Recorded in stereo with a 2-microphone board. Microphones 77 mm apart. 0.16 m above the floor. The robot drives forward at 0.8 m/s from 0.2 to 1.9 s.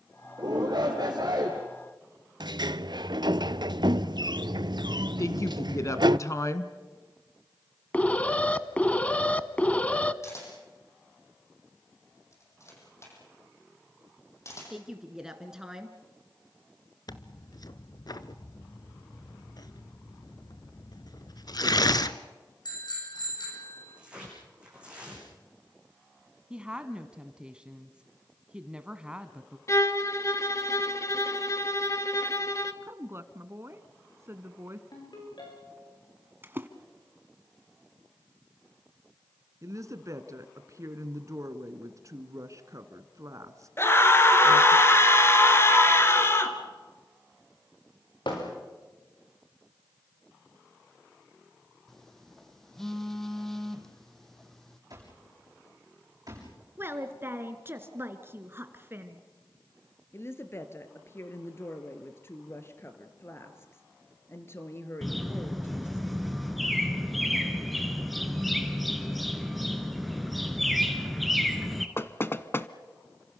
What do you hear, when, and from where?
0.4 s a shout: 65° right (ahead or behind), 2.5 m; by 1.6 s 60° right (ahead or behind), 2.5 m
2.4 s a sliding door: 75° right (ahead or behind), 0.5 m
5.2 s a woman speaking: 40° left (ahead or behind), 1.6 m
7.9 s an alarm: 15° left (ahead or behind), 0.8 m
10.2 s a camera shutter: 40° left (ahead or behind), 7.5 m
14.7 s a woman speaking: 10° right (ahead or behind), 1.8 m
17.1 s tearing paper: 60° left (ahead or behind), 1.1 m
22.6 s a bicycle bell: 75° left (ahead or behind), 7 m
24.0 s tearing paper: 15° right (ahead or behind), 8.5 m
26.5 s a woman speaking: 15° right (ahead or behind), 1.2 m
29.7 s a violin: 40° left (ahead or behind), 1.3 m
32.8 s a woman speaking: 35° right (ahead or behind), 1.3 m
34.9 s a ringtone: 65° left (ahead or behind), 8.5 m
36.4 s a splash: 30° right (ahead or behind), 1.4 m
39.6 s a woman speaking: 45° right (ahead or behind), 1.9 m
43.8 s a scream: 30° left (ahead or behind), 2.5 m
48.3 s hammering: 85° left, 6.5 m
51.9 s a phone buzzing: 5° left (ahead or behind), 1.7 m
54.9 s an alarm clock: 50° right (ahead or behind), 7.5 m
56.8 s a woman speaking: 30° right (ahead or behind), 2 m
60.1 s a woman speaking: 35° left (ahead or behind), 2.5 m
65.0 s a bird: centre (ahead or behind), 1.6 m
72.0 s knocking: 30° left (ahead or behind), 0.9 m